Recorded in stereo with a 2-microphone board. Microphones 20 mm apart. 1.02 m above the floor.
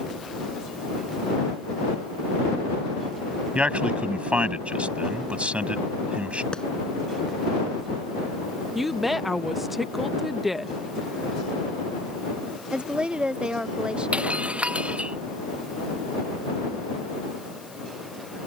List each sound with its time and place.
3.5 s a man speaking: 80° right
6.5 s a clap: 40° left (ahead or behind)
8.8 s a woman speaking: 5° right (ahead or behind)
12.7 s a woman speaking: 60° right (ahead or behind)
14.1 s breaking glass: 85° right